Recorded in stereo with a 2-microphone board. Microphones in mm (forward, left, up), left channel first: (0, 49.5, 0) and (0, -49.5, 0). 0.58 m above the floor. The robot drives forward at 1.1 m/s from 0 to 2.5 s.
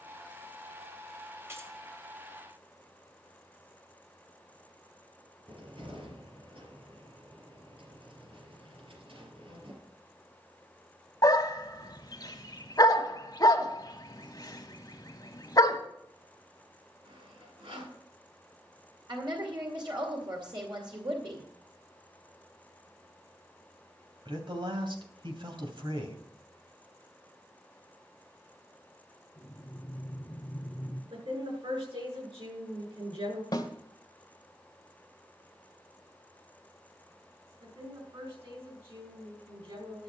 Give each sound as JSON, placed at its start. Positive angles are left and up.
{"t": 1.5, "sound": "keys jangling", "side_deg": -25, "distance_m": 1.9}
{"t": 5.5, "sound": "a cupboard door", "side_deg": -65, "distance_m": 3.5}
{"t": 11.2, "sound": "a dog barking", "side_deg": 40, "distance_m": 1.4}
{"t": 17.1, "sound": "sawing", "side_deg": -70, "distance_m": 8.0}
{"t": 19.1, "sound": "a woman speaking", "side_deg": -50, "distance_m": 2.5}
{"t": 24.2, "sound": "a man speaking", "side_deg": -55, "distance_m": 3.0}
{"t": 29.4, "sound": "breathing", "side_deg": 20, "distance_m": 2.0}
{"t": 31.1, "sound": "a woman speaking", "side_deg": -70, "distance_m": 7.5}
{"t": 33.5, "sound": "a snare drum", "side_deg": 40, "distance_m": 2.0}
{"t": 37.6, "sound": "a woman speaking", "side_deg": -60, "distance_m": 4.0}